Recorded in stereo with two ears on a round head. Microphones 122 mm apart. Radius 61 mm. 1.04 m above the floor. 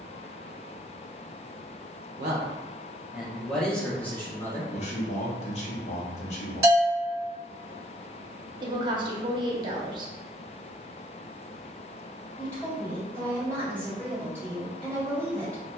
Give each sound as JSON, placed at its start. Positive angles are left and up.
{"t": 2.2, "sound": "a man speaking", "side_deg": -50, "distance_m": 0.5}
{"t": 4.7, "sound": "a man speaking", "side_deg": 50, "distance_m": 0.9}
{"t": 6.6, "sound": "a bell", "side_deg": -25, "distance_m": 1.7}
{"t": 8.6, "sound": "a woman speaking", "side_deg": -35, "distance_m": 0.7}
{"t": 12.4, "sound": "a woman speaking", "side_deg": 10, "distance_m": 1.6}